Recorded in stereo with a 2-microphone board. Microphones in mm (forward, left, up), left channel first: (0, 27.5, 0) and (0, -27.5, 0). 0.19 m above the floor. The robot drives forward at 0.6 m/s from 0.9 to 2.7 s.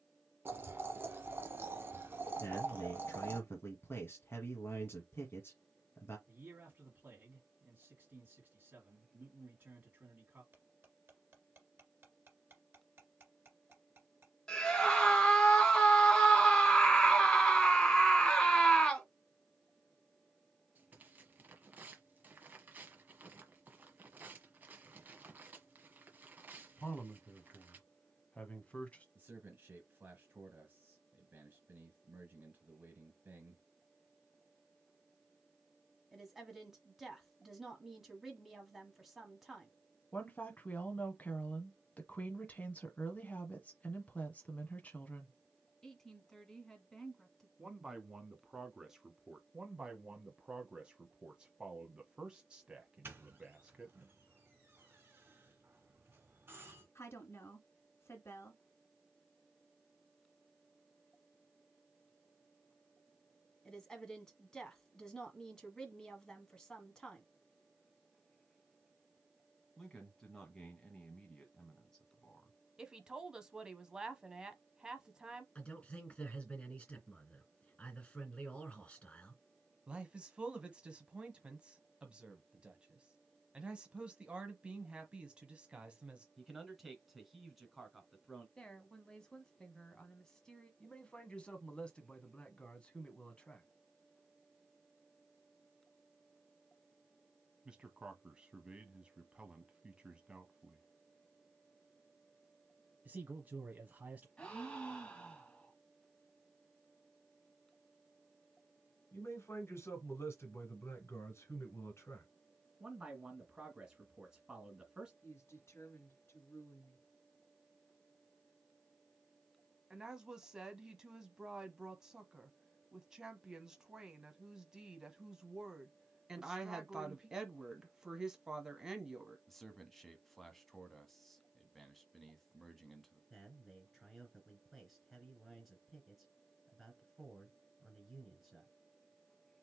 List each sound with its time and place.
0.5 s boiling: 40° right (ahead or behind), 1.3 m
2.4 s a man speaking: 45° left (ahead or behind), 1.3 m
6.3 s a man speaking: 35° right (ahead or behind), 1.9 m
10.5 s cutlery clinking: 45° right (ahead or behind), 1.8 m
14.5 s a scream: 15° left (ahead or behind), 2 m
20.8 s tearing paper: 30° right (ahead or behind), 1.4 m
26.8 s a man speaking: 25° left (ahead or behind), 1.4 m
29.1 s a man speaking: 35° right (ahead or behind), 1.9 m
36.1 s a woman speaking: 5° right (ahead or behind), 1.6 m
40.1 s a woman speaking: 30° left (ahead or behind), 1.2 m
45.8 s a woman speaking: 10° left (ahead or behind), 1.5 m
47.6 s a man speaking: 10° right (ahead or behind), 1.5 m
49.5 s a man speaking: 15° right (ahead or behind), 1.0 m
53.0 s a doorbell: 40° right (ahead or behind), 2.5 m
57.0 s a woman speaking: 50° left (ahead or behind), 2 m
63.6 s a woman speaking: 15° left (ahead or behind), 1.7 m
69.8 s a man speaking: 10° left (ahead or behind), 1.4 m
72.8 s a woman speaking: 15° right (ahead or behind), 1.1 m
75.5 s a man speaking: 20° left (ahead or behind), 3 m
79.9 s a man speaking: 20° right (ahead or behind), 1.4 m
86.4 s a man speaking: 5° right (ahead or behind), 2.0 m
88.6 s a woman speaking: 10° left (ahead or behind), 1.5 m
90.8 s a man speaking: 20° left (ahead or behind), 1.4 m
97.7 s a man speaking: 15° right (ahead or behind), 1.2 m
103.0 s a man speaking: 30° right (ahead or behind), 1.1 m
104.4 s a gasp: 20° left (ahead or behind), 1.7 m
109.1 s a man speaking: 55° left (ahead or behind), 2.5 m
112.8 s a man speaking: 10° right (ahead or behind), 1.8 m
115.2 s a woman speaking: 50° left (ahead or behind), 2.5 m
119.9 s a woman speaking: 10° right (ahead or behind), 1.1 m
126.3 s a woman speaking: 10° right (ahead or behind), 1.3 m
129.5 s a man speaking: 5° left (ahead or behind), 1.2 m
133.3 s a man speaking: 5° left (ahead or behind), 2.0 m